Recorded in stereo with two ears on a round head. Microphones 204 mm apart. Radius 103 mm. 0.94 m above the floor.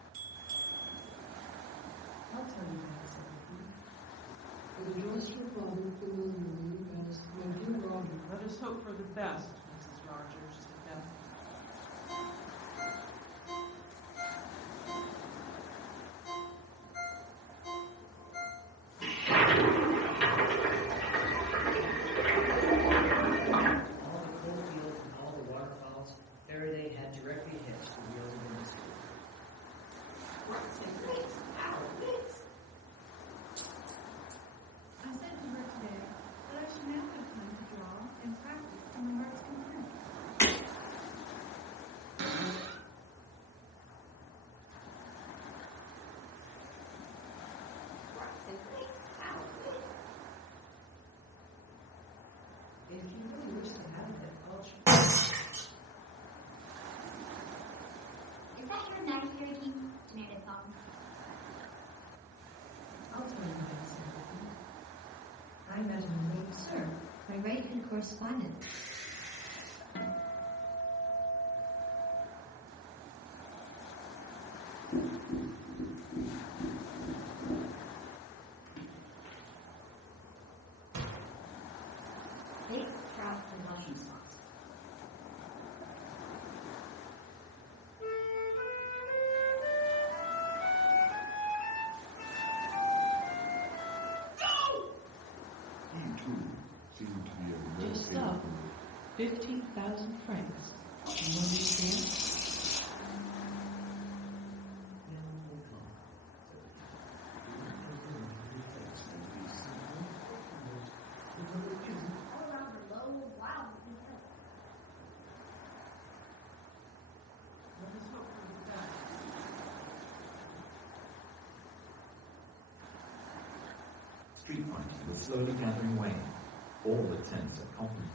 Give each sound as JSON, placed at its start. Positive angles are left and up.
{"t": 0.1, "sound": "a bell", "side_deg": -35, "distance_m": 1.1}
{"t": 2.3, "sound": "a woman speaking", "side_deg": 35, "distance_m": 1.3}
{"t": 4.8, "sound": "a woman speaking", "side_deg": -65, "distance_m": 1.8}
{"t": 8.2, "sound": "a woman speaking", "side_deg": 5, "distance_m": 0.7}
{"t": 12.1, "sound": "a ringtone", "side_deg": 45, "distance_m": 0.9}
{"t": 19.0, "sound": "a toilet flushing", "side_deg": 5, "distance_m": 1.5}
{"t": 23.8, "sound": "a man speaking", "side_deg": 40, "distance_m": 1.0}
{"t": 30.5, "sound": "a woman speaking", "side_deg": 60, "distance_m": 1.3}
{"t": 33.6, "sound": "a dropped coin", "side_deg": -45, "distance_m": 0.9}
{"t": 35.0, "sound": "a woman speaking", "side_deg": -40, "distance_m": 0.7}
{"t": 40.4, "sound": "breaking glass", "side_deg": 15, "distance_m": 0.9}
{"t": 42.2, "sound": "a cupboard door", "side_deg": -50, "distance_m": 0.5}
{"t": 48.1, "sound": "a woman speaking", "side_deg": 5, "distance_m": 0.6}
{"t": 52.9, "sound": "a woman speaking", "side_deg": 55, "distance_m": 1.2}
{"t": 54.9, "sound": "breaking glass", "side_deg": -15, "distance_m": 1.4}
{"t": 58.6, "sound": "a woman speaking", "side_deg": -70, "distance_m": 1.1}
{"t": 63.1, "sound": "a woman speaking", "side_deg": 40, "distance_m": 2.0}
{"t": 66.5, "sound": "a woman speaking", "side_deg": -40, "distance_m": 0.7}
{"t": 68.6, "sound": "a squeak", "side_deg": -5, "distance_m": 1.8}
{"t": 70.0, "sound": "a guitar", "side_deg": 50, "distance_m": 0.7}
{"t": 74.9, "sound": "tapping", "side_deg": 35, "distance_m": 0.8}
{"t": 78.7, "sound": "a splash", "side_deg": 60, "distance_m": 1.1}
{"t": 80.9, "sound": "a gunshot", "side_deg": -80, "distance_m": 1.0}
{"t": 82.7, "sound": "a woman speaking", "side_deg": -25, "distance_m": 1.2}
{"t": 88.0, "sound": "a flute", "side_deg": 35, "distance_m": 0.5}
{"t": 94.4, "sound": "a shout", "side_deg": -70, "distance_m": 1.5}
{"t": 95.9, "sound": "a man speaking", "side_deg": -35, "distance_m": 0.6}
{"t": 97.8, "sound": "a woman speaking", "side_deg": -20, "distance_m": 0.5}
{"t": 101.1, "sound": "a running tap", "side_deg": 85, "distance_m": 0.8}
{"t": 102.9, "sound": "a pop", "side_deg": -60, "distance_m": 1.3}
{"t": 105.0, "sound": "a man speaking", "side_deg": 35, "distance_m": 1.2}
{"t": 109.9, "sound": "a man speaking", "side_deg": -60, "distance_m": 1.3}
{"t": 112.3, "sound": "a woman speaking", "side_deg": 45, "distance_m": 1.1}
{"t": 117.8, "sound": "a woman speaking", "side_deg": -60, "distance_m": 1.3}
{"t": 124.4, "sound": "a man speaking", "side_deg": -10, "distance_m": 0.8}